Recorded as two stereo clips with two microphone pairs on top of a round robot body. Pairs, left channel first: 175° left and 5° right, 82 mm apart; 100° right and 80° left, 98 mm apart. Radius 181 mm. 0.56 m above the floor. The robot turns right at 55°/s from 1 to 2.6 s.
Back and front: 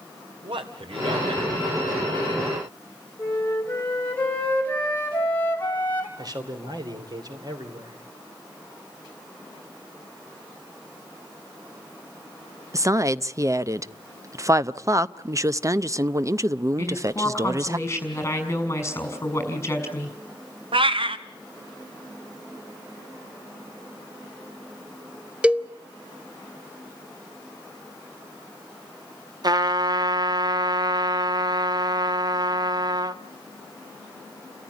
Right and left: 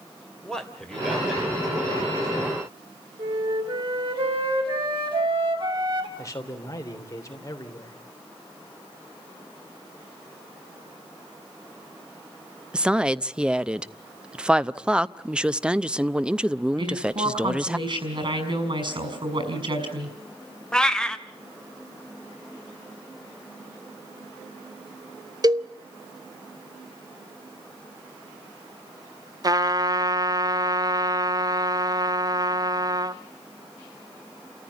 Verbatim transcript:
What have you got there? I shall deny the engagement everywhere. Besides, he added, at five o'clock, Monsieur Stangerson went into the room to fetch his daughter's hat. It is more consolation that I know myself for what you judge me.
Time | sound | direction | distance
0.4 | a man speaking | 15° right | 2.5 m
3.2 | a flute | 105° left | 4 m
6.2 | a man speaking | 40° right | 3.5 m
12.7 | a woman speaking | 10° left | 0.8 m
16.8 | a woman speaking | 115° left | 6 m
20.7 | a cat meowing | 15° right | 0.8 m
25.4 | a cowbell | 70° left | 1.3 m
29.4 | a trumpet | 35° left | 0.9 m